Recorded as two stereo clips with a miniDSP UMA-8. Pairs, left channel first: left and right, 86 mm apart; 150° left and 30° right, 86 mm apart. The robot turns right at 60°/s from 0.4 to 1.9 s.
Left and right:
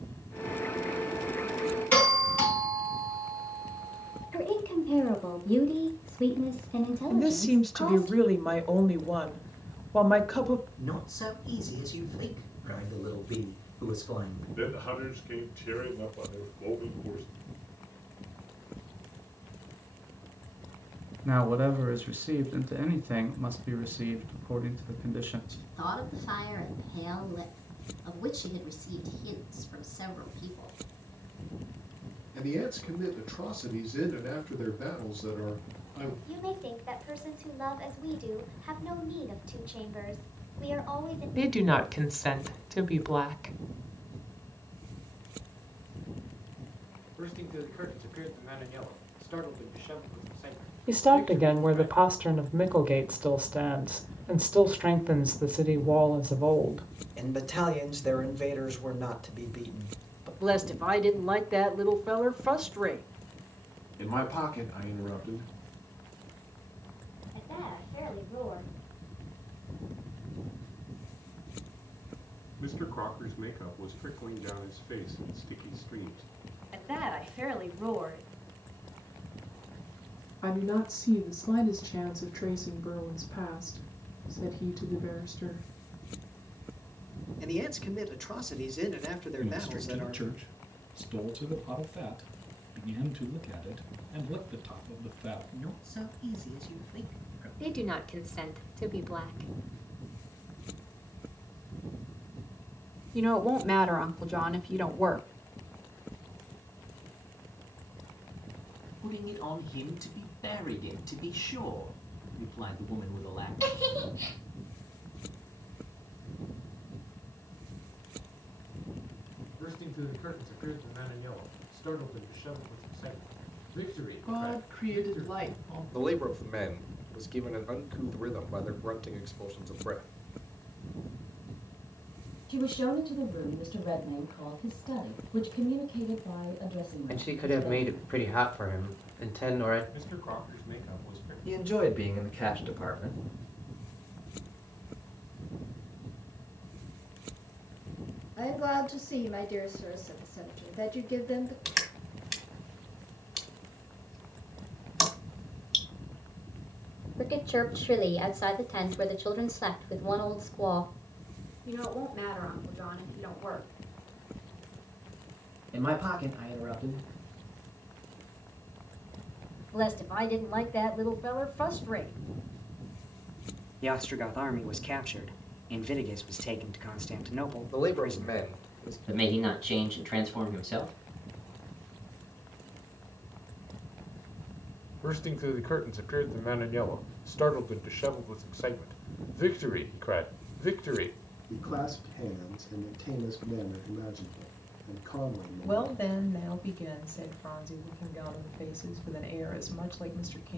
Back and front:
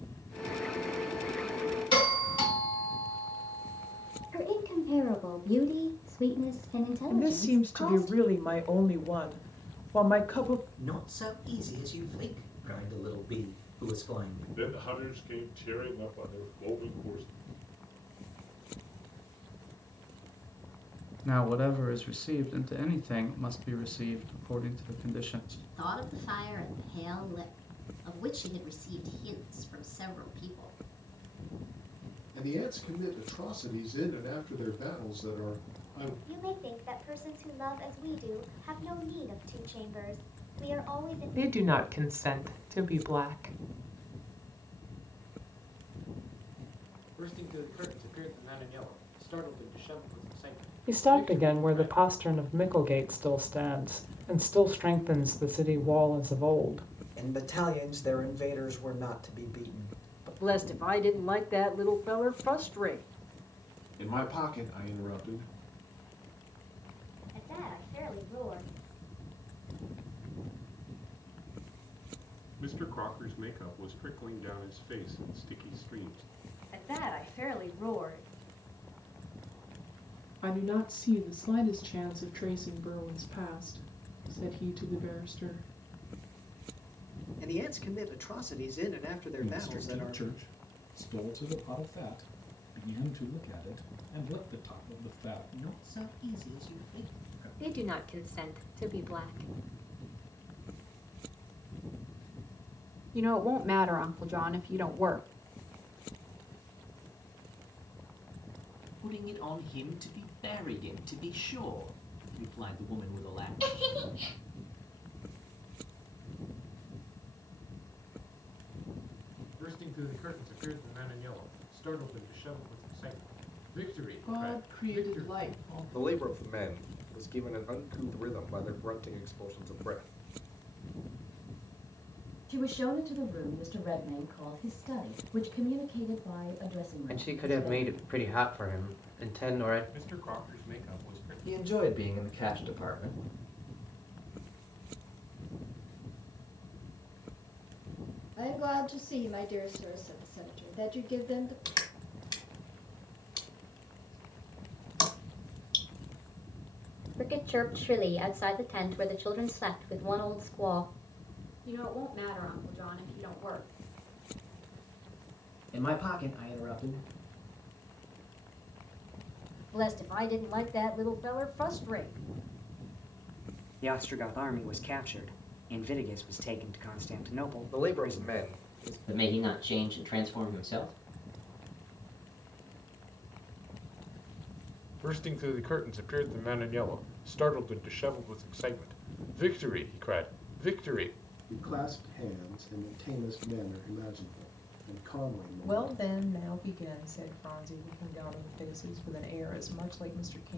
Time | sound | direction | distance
1.9 | a doorbell | 160° left | 5 m
4.3 | a woman speaking | 135° left | 1.3 m
7.1 | a woman speaking | 175° left | 0.9 m
10.8 | a man speaking | 135° left | 4 m
14.6 | a man speaking | 155° left | 4 m
21.2 | a man speaking | 140° right | 1.4 m
25.5 | a woman speaking | 130° left | 3 m
32.3 | a man speaking | 170° left | 4.5 m
36.2 | a woman speaking | 35° right | 1.4 m
41.4 | a woman speaking | straight ahead | 0.9 m
47.2 | a man speaking | 160° left | 3 m
50.9 | a woman speaking | 50° right | 0.9 m
57.2 | a man speaking | straight behind | 1.5 m
60.4 | a woman speaking | 165° right | 0.9 m
64.0 | a man speaking | 145° left | 2.5 m
67.3 | a woman speaking | 105° left | 1.8 m
72.6 | a man speaking | 130° left | 2.5 m
76.7 | a woman speaking | 165° right | 2 m
80.4 | a woman speaking | 140° left | 3.5 m
87.4 | a man speaking | 165° left | 1.2 m
89.4 | a man speaking | 170° right | 3 m
95.5 | a man speaking | 175° left | 4 m
97.6 | a woman speaking | 145° left | 1.4 m
103.1 | a woman speaking | 20° left | 0.9 m
109.0 | a man speaking | 130° left | 2.5 m
113.6 | a giggle | 145° left | 5.5 m
119.6 | a man speaking | 120° left | 3.5 m
124.2 | a woman speaking | 175° left | 3.5 m
125.9 | a man speaking | straight behind | 1.2 m
132.5 | a woman speaking | 100° left | 2.5 m
137.1 | a man speaking | 105° left | 1.2 m
139.9 | a man speaking | 100° left | 2.5 m
141.4 | a man speaking | 165° left | 3.5 m
148.4 | a woman speaking | 155° left | 4.5 m
151.7 | crushing | 175° right | 1.8 m
157.2 | a woman speaking | 100° left | 1.5 m
161.7 | a woman speaking | 155° left | 5 m
165.7 | a man speaking | 155° right | 1.9 m
169.7 | a woman speaking | 140° left | 1.5 m
173.8 | a man speaking | 160° left | 1.0 m
177.7 | a man speaking | 95° left | 1.1 m
179.1 | a man speaking | 175° left | 3.5 m
185.0 | a man speaking | 70° left | 1.1 m
191.5 | a man speaking | 130° left | 4 m
195.6 | a woman speaking | 135° left | 1.9 m